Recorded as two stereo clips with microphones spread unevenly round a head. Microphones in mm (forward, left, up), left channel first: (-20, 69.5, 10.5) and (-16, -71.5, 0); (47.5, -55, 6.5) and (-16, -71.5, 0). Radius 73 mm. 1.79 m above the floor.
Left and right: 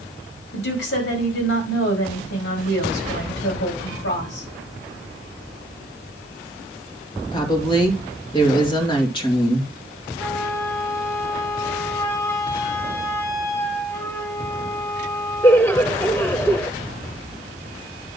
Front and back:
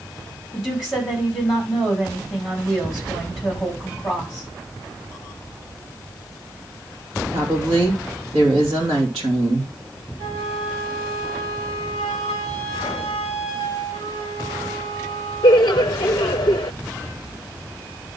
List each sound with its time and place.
0.5 s a woman speaking: 105° left, 5 m
7.3 s a woman speaking: 150° left, 2.5 m
10.2 s a flute: 165° left, 2.5 m
15.4 s laughter: 20° left, 0.6 m